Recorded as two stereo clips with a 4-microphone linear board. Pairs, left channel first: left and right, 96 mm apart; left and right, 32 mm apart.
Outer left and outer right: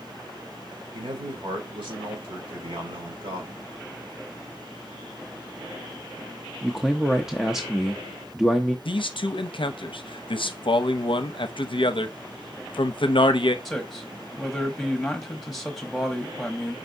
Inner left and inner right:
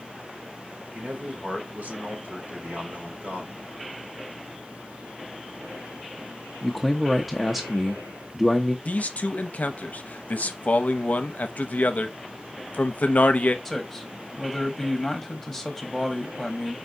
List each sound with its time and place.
0.9 s a man speaking: 75° right (ahead or behind), 3.5 m
6.6 s a man speaking: 5° right (ahead or behind), 0.6 m
8.8 s a man speaking: 65° left (ahead or behind), 0.6 m
13.7 s a man speaking: centre (ahead or behind), 1.5 m